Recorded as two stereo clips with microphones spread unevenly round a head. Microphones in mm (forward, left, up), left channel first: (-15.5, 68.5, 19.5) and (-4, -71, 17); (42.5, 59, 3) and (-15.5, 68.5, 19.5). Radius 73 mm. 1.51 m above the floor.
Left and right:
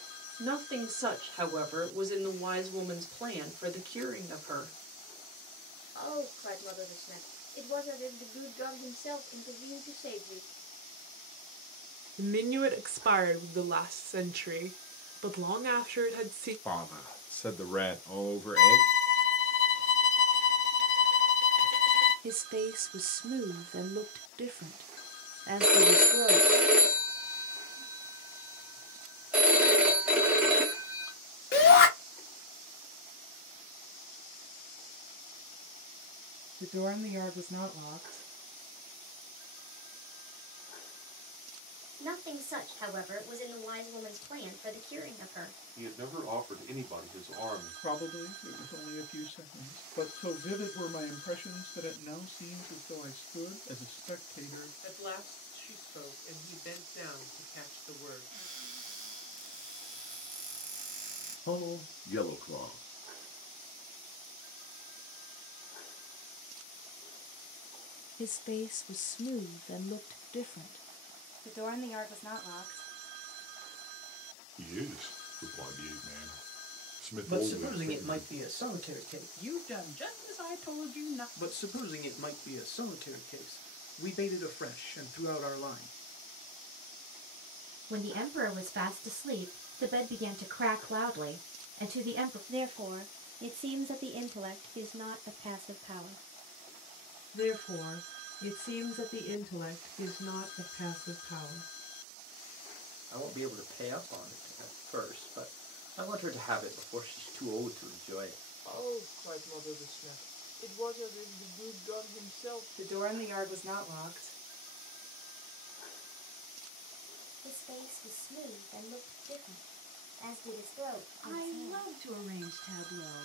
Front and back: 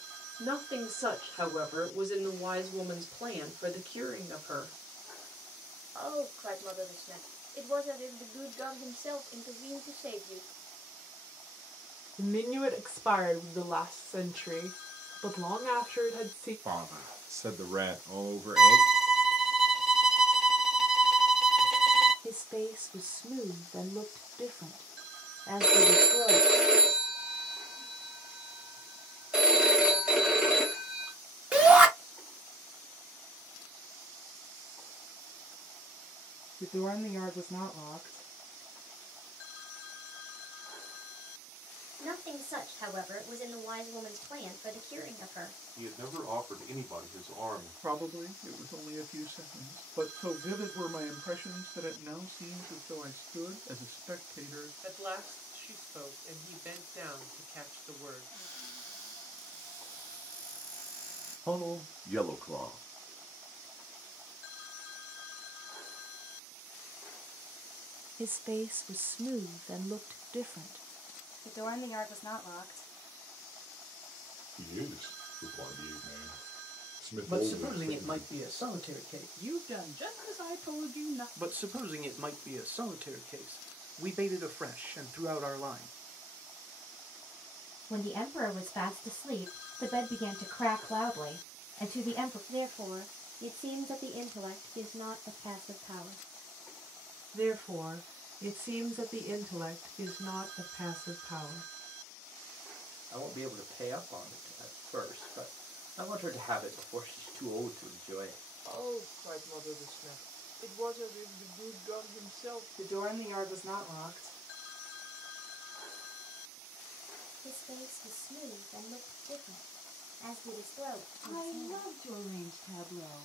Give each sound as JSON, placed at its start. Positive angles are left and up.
{"t": 0.4, "sound": "a woman speaking", "azimuth_deg": -150, "distance_m": 1.5}
{"t": 6.0, "sound": "a woman speaking", "azimuth_deg": 115, "distance_m": 1.2}
{"t": 12.2, "sound": "a woman speaking", "azimuth_deg": -100, "distance_m": 0.6}
{"t": 16.6, "sound": "a man speaking", "azimuth_deg": 175, "distance_m": 0.6}
{"t": 18.6, "sound": "a violin", "azimuth_deg": 90, "distance_m": 0.5}
{"t": 22.2, "sound": "a woman speaking", "azimuth_deg": -105, "distance_m": 0.6}
{"t": 25.6, "sound": "a phone ringing", "azimuth_deg": -160, "distance_m": 0.6}
{"t": 31.5, "sound": "a shout", "azimuth_deg": 110, "distance_m": 0.9}
{"t": 36.6, "sound": "a woman speaking", "azimuth_deg": -85, "distance_m": 0.9}
{"t": 42.0, "sound": "a woman speaking", "azimuth_deg": -150, "distance_m": 1.7}
{"t": 45.8, "sound": "a man speaking", "azimuth_deg": -150, "distance_m": 1.3}
{"t": 47.8, "sound": "a man speaking", "azimuth_deg": 135, "distance_m": 0.8}
{"t": 54.8, "sound": "a woman speaking", "azimuth_deg": 115, "distance_m": 1.2}
{"t": 58.3, "sound": "a cupboard door", "azimuth_deg": -115, "distance_m": 1.6}
{"t": 61.5, "sound": "a man speaking", "azimuth_deg": 90, "distance_m": 0.6}
{"t": 68.2, "sound": "a woman speaking", "azimuth_deg": 125, "distance_m": 0.6}
{"t": 71.5, "sound": "a woman speaking", "azimuth_deg": 20, "distance_m": 0.7}
{"t": 74.6, "sound": "a man speaking", "azimuth_deg": -175, "distance_m": 1.1}
{"t": 77.3, "sound": "a man speaking", "azimuth_deg": -125, "distance_m": 1.4}
{"t": 79.4, "sound": "a woman speaking", "azimuth_deg": 180, "distance_m": 1.4}
{"t": 81.4, "sound": "a man speaking", "azimuth_deg": 105, "distance_m": 0.9}
{"t": 87.9, "sound": "a woman speaking", "azimuth_deg": -95, "distance_m": 1.0}
{"t": 92.5, "sound": "a woman speaking", "azimuth_deg": -135, "distance_m": 0.8}
{"t": 97.3, "sound": "a woman speaking", "azimuth_deg": 110, "distance_m": 1.4}
{"t": 103.1, "sound": "a man speaking", "azimuth_deg": -140, "distance_m": 1.0}
{"t": 108.7, "sound": "a woman speaking", "azimuth_deg": 155, "distance_m": 1.1}
{"t": 112.8, "sound": "a woman speaking", "azimuth_deg": -140, "distance_m": 1.2}
{"t": 117.4, "sound": "a woman speaking", "azimuth_deg": -165, "distance_m": 1.6}
{"t": 121.2, "sound": "a woman speaking", "azimuth_deg": -70, "distance_m": 0.7}